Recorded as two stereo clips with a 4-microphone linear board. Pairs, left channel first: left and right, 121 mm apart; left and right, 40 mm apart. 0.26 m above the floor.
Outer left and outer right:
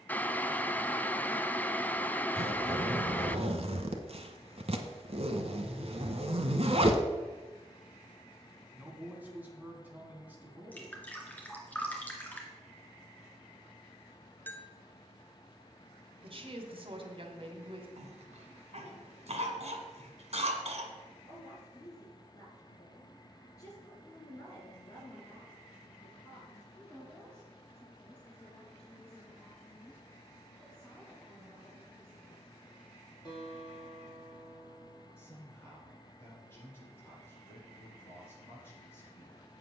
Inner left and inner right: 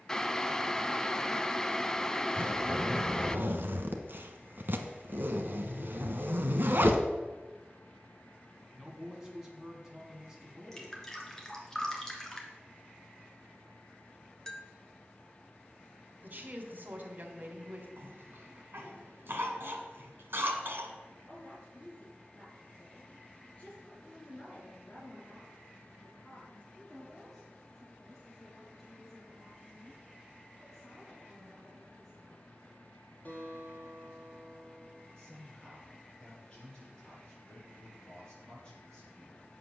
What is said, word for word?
But she is the sort of young lady who is. Oh, that's easy, laughed Ray. Just put me in the mud and rub my back. The car. You know it, said Grace as they left the breeze of the afternoon. Looked silent for a moment, he said. Somehow, that gentle touch readily lost much of its fear.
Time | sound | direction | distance
0.1 | boiling | 15° left (ahead or behind) | 0.5 m
2.4 | a zipper | 55° right (ahead or behind) | 1.1 m
8.7 | a man speaking | 15° right (ahead or behind) | 3 m
10.7 | dripping | 15° left (ahead or behind) | 2 m
14.5 | a bell | 15° left (ahead or behind) | 0.9 m
16.2 | a woman speaking | 45° right (ahead or behind) | 1.8 m
18.0 | a cough | 60° right (ahead or behind) | 2 m
21.2 | a woman speaking | 30° left (ahead or behind) | 4.5 m
26.7 | a woman speaking | 10° left (ahead or behind) | 1.9 m
33.2 | a guitar | 35° left (ahead or behind) | 3.5 m
35.2 | a man speaking | 20° left (ahead or behind) | 5.5 m